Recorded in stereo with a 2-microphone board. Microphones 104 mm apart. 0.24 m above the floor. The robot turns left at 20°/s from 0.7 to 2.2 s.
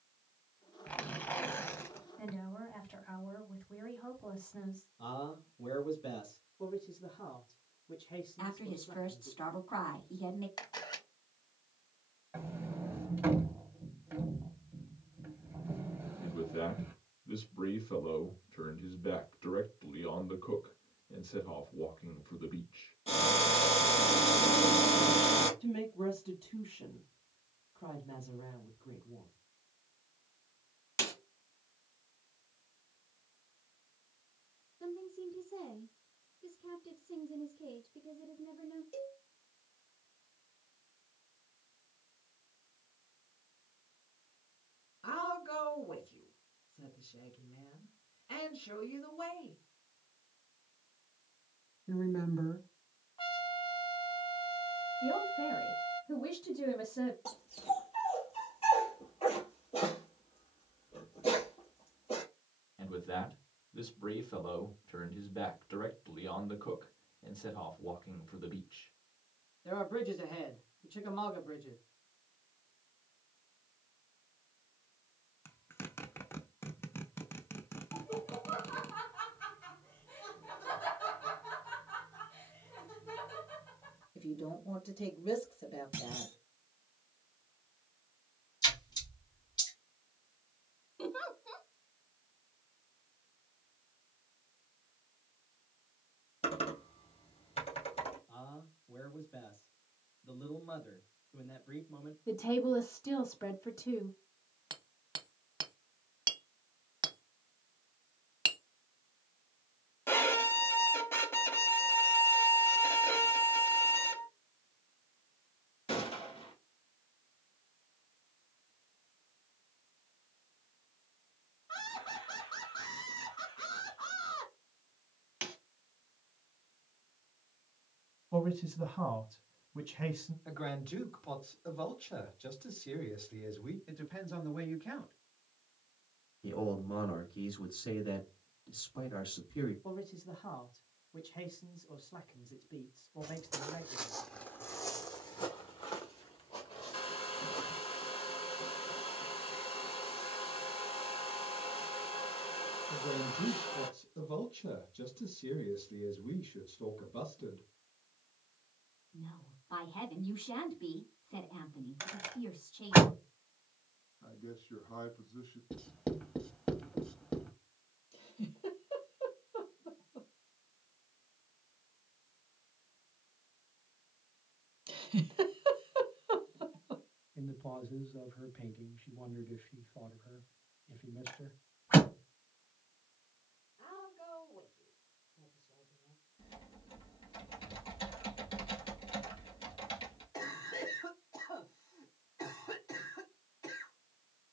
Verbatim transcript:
And hour after hour, with weary hopelessness, Ah, where was Bess? For it is the heart which hastens After or his first slackens. startled cry, he had made And with that, this brave fellow turned his back directly on the cook and set off walking for the beach. To make restitution, cried Mazarin with great warmth. Something seemed to say, this captive sings in his cage because it has never known... I'll go with you, said the Shaggy Man, and show you the way. And remember... The old fairy, who wished to do him a service... And with that, this brave fellow turned his back directly on the cook and set off walking for the beach. There are bridges ahead, the Chickamauga bridges. If you don't want to take risks about that. Ah, where was Bess, the little mother, who in that brief moment... The table is still spread for two. For it is the heart which hastens... A Grand Duke pots a vulture just as seriously as we. It depends on the way you count. The old monarchies would say that, despite our superior... For it is the heart which hastens or slackens its beats, or makes them irregular. A Grand Duke pots a vulture just as seriously as we should stalk a bustard. No, by heaven, you shan't be, said Anthony with a fierce chaser. I guess your high position... In the pauses of her painting, she wondered if he thought of her, if he missed her. I'll go with you, said the Shaggy Man.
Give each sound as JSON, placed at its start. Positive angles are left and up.
{"t": 0.9, "sound": "tearing paper", "side_deg": 15, "distance_m": 0.6}
{"t": 2.2, "sound": "a woman speaking", "side_deg": 10, "distance_m": 1.3}
{"t": 5.0, "sound": "a man speaking", "side_deg": 55, "distance_m": 2.5}
{"t": 6.6, "sound": "a man speaking", "side_deg": 50, "distance_m": 3.0}
{"t": 8.4, "sound": "a woman speaking", "side_deg": 55, "distance_m": 2.5}
{"t": 10.6, "sound": "a camera shutter", "side_deg": 45, "distance_m": 0.7}
{"t": 12.3, "sound": "a sliding door", "side_deg": -20, "distance_m": 0.8}
{"t": 16.2, "sound": "a man speaking", "side_deg": 55, "distance_m": 3.0}
{"t": 23.1, "sound": "a drill", "side_deg": 80, "distance_m": 3.0}
{"t": 25.6, "sound": "a woman speaking", "side_deg": 70, "distance_m": 3.5}
{"t": 31.0, "sound": "a snare drum", "side_deg": 35, "distance_m": 1.6}
{"t": 34.8, "sound": "a woman speaking", "side_deg": 55, "distance_m": 2.0}
{"t": 38.9, "sound": "a cowbell", "side_deg": 70, "distance_m": 1.8}
{"t": 45.0, "sound": "a woman speaking", "side_deg": 65, "distance_m": 2.5}
{"t": 51.9, "sound": "a woman speaking", "side_deg": 35, "distance_m": 1.2}
{"t": 53.2, "sound": "a trumpet", "side_deg": 55, "distance_m": 0.5}
{"t": 55.0, "sound": "a man speaking", "side_deg": 45, "distance_m": 1.3}
{"t": 57.2, "sound": "a dog barking", "side_deg": 80, "distance_m": 2.5}
{"t": 62.8, "sound": "a man speaking", "side_deg": 50, "distance_m": 2.5}
{"t": 69.7, "sound": "a man speaking", "side_deg": 60, "distance_m": 3.0}
{"t": 75.5, "sound": "a zipper", "side_deg": 25, "distance_m": 0.5}
{"t": 77.9, "sound": "laughter", "side_deg": 20, "distance_m": 1.2}
{"t": 84.2, "sound": "a woman speaking", "side_deg": 75, "distance_m": 3.0}
{"t": 85.9, "sound": "a clunk", "side_deg": -25, "distance_m": 1.0}
{"t": 88.6, "sound": "a splash", "side_deg": 45, "distance_m": 1.9}
{"t": 91.0, "sound": "a giggle", "side_deg": 10, "distance_m": 0.6}
{"t": 96.4, "sound": "typing on a keyboard", "side_deg": 85, "distance_m": 2.5}
{"t": 98.3, "sound": "a man speaking", "side_deg": 20, "distance_m": 1.6}
{"t": 102.3, "sound": "a woman speaking", "side_deg": 30, "distance_m": 1.3}
{"t": 104.7, "sound": "hammering", "side_deg": -45, "distance_m": 0.6}
{"t": 110.1, "sound": "a violin", "side_deg": 25, "distance_m": 0.5}
{"t": 115.9, "sound": "a gunshot", "side_deg": 70, "distance_m": 1.5}
{"t": 121.7, "sound": "laughter", "side_deg": 50, "distance_m": 2.5}
{"t": 125.4, "sound": "a snare drum", "side_deg": -20, "distance_m": 1.2}
{"t": 128.3, "sound": "a man speaking", "side_deg": -10, "distance_m": 1.7}
{"t": 130.4, "sound": "a man speaking", "side_deg": 10, "distance_m": 1.3}
{"t": 133.9, "sound": "a woman speaking", "side_deg": 0, "distance_m": 1.1}
{"t": 136.4, "sound": "a man speaking", "side_deg": 55, "distance_m": 2.0}
{"t": 139.8, "sound": "a man speaking", "side_deg": 45, "distance_m": 1.4}
{"t": 143.2, "sound": "footsteps", "side_deg": -45, "distance_m": 0.9}
{"t": 146.9, "sound": "a hair dryer", "side_deg": 70, "distance_m": 0.6}
{"t": 152.9, "sound": "a man speaking", "side_deg": 70, "distance_m": 3.0}
{"t": 159.1, "sound": "a woman speaking", "side_deg": 55, "distance_m": 2.5}
{"t": 162.0, "sound": "a rattle", "side_deg": -20, "distance_m": 1.0}
{"t": 164.2, "sound": "a man speaking", "side_deg": 40, "distance_m": 2.5}
{"t": 165.7, "sound": "writing", "side_deg": 10, "distance_m": 0.6}
{"t": 168.1, "sound": "a giggle", "side_deg": 80, "distance_m": 2.5}
{"t": 174.9, "sound": "a giggle", "side_deg": -55, "distance_m": 0.6}
{"t": 177.3, "sound": "a man speaking", "side_deg": 15, "distance_m": 1.0}
{"t": 181.3, "sound": "a rattle", "side_deg": 20, "distance_m": 1.0}
{"t": 183.8, "sound": "a woman speaking", "side_deg": 70, "distance_m": 3.5}
{"t": 186.4, "sound": "typing on a keyboard", "side_deg": 65, "distance_m": 3.0}
{"t": 190.3, "sound": "a cough", "side_deg": 35, "distance_m": 1.8}